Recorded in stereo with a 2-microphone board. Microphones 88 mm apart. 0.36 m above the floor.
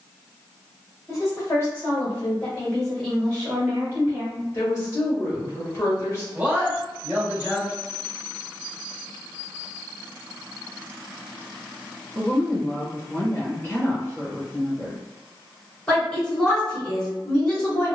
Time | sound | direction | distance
1.1 | a woman speaking | 35° left (ahead or behind) | 1.7 m
4.5 | a woman speaking | 30° left (ahead or behind) | 1.3 m
6.3 | a man speaking | 20° right (ahead or behind) | 1.1 m
12.2 | a woman speaking | 25° left (ahead or behind) | 1.2 m
15.9 | a woman speaking | 15° left (ahead or behind) | 1.5 m